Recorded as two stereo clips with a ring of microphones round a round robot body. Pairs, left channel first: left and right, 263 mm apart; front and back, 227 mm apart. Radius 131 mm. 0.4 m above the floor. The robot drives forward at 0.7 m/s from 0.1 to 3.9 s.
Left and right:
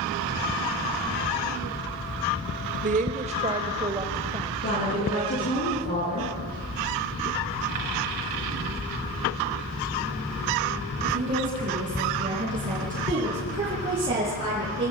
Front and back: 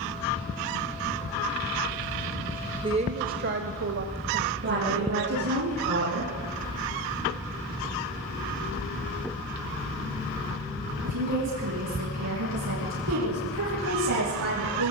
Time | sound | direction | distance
2.8 | a woman speaking | 125° right | 0.9 m
4.6 | a woman speaking | 145° left | 5.5 m
11.0 | a woman speaking | 150° right | 8 m
13.1 | a woman speaking | 160° right | 7.5 m